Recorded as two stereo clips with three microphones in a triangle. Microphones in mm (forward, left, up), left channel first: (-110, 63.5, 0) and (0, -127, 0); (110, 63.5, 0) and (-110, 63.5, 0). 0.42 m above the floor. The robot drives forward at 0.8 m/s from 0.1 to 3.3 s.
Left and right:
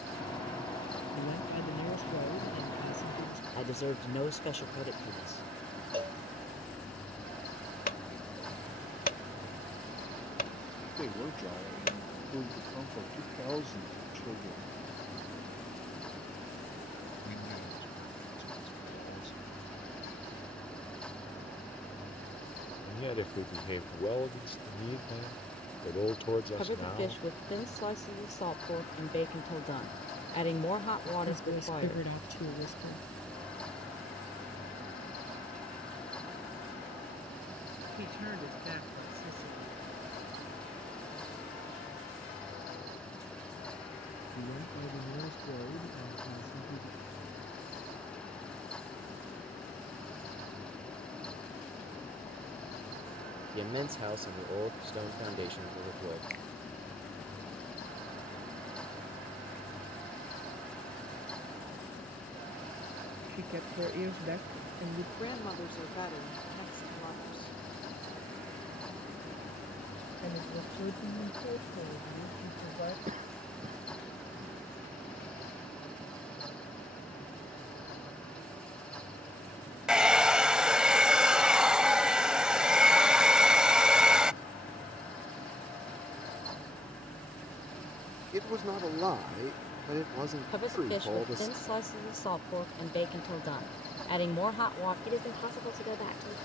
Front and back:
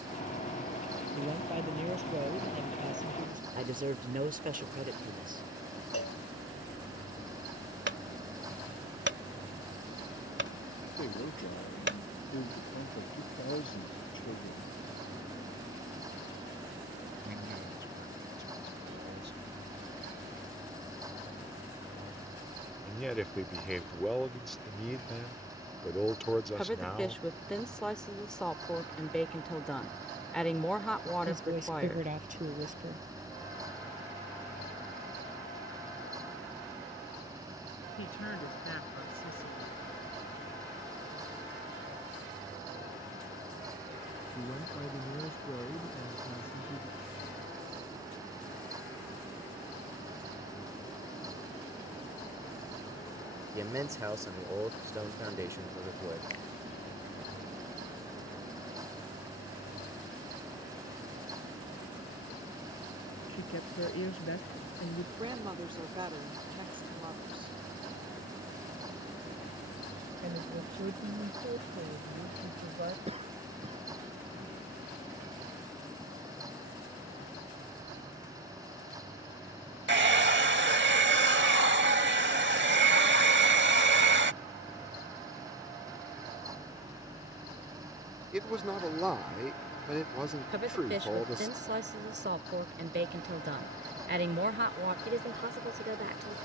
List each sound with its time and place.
1.1 s a man speaking: 115° left; by 3.5 s 125° left
3.5 s a man speaking: 165° left
5.9 s a cowbell: 5° left
7.9 s a clunk: 160° left
11.0 s a man speaking: 30° left
17.2 s a man speaking: 145° left
22.8 s a man speaking: 85° left
26.6 s a woman speaking: 85° left
31.3 s a woman speaking: 125° left
38.0 s a woman speaking: 15° right
44.4 s a man speaking: 80° left
53.5 s a man speaking: 110° right
56.3 s a finger snap: 15° right
63.3 s a woman speaking: 15° right
65.2 s a woman speaking: 150° left
70.2 s a woman speaking: 155° left
73.1 s a cough: 115° right
79.9 s a hair dryer: 145° right
88.3 s a man speaking: 100° right
90.5 s a woman speaking: straight behind
95.0 s a woman speaking: 165° left